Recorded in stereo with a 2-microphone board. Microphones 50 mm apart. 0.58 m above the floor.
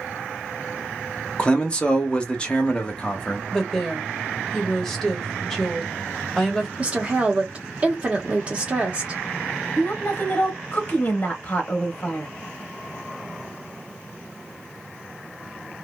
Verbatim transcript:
Clemenceau was the chairman of the conference. But there, he rose stiff, Joel. I am a... Mister Hale looked infinitely distressed. You have nothing at all cooking in that pot over the fire.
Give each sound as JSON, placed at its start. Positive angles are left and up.
{"t": 1.4, "sound": "a man speaking", "side_deg": 20, "distance_m": 0.7}
{"t": 3.5, "sound": "a woman speaking", "side_deg": 5, "distance_m": 1.2}
{"t": 6.8, "sound": "a woman speaking", "side_deg": -25, "distance_m": 0.8}
{"t": 9.8, "sound": "a woman speaking", "side_deg": 30, "distance_m": 0.8}